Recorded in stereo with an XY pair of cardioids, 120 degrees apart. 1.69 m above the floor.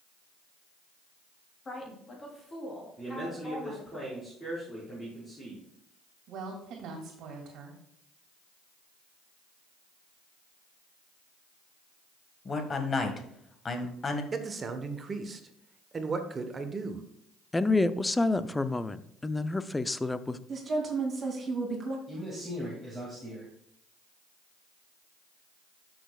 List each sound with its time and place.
1.6 s a woman speaking: 30° left, 2.5 m; by 4.0 s 15° left, 5.5 m
3.0 s a man speaking: 5° left, 4.5 m
6.3 s a woman speaking: 65° right, 2.5 m
12.4 s a man speaking: 30° left, 1.7 m
14.3 s a man speaking: 30° right, 1.1 m
17.5 s a woman speaking: 10° left, 0.5 m
20.5 s a woman speaking: 35° right, 2.5 m
22.1 s a man speaking: straight ahead, 2.5 m